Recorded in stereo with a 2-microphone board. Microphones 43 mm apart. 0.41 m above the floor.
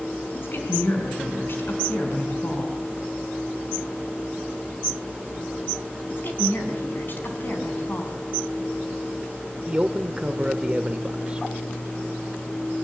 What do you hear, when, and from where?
0.3 s a woman speaking: 55° left (ahead or behind), 4.5 m
6.1 s a woman speaking: 50° left (ahead or behind), 4.5 m
9.7 s a man speaking: 20° right (ahead or behind), 1.1 m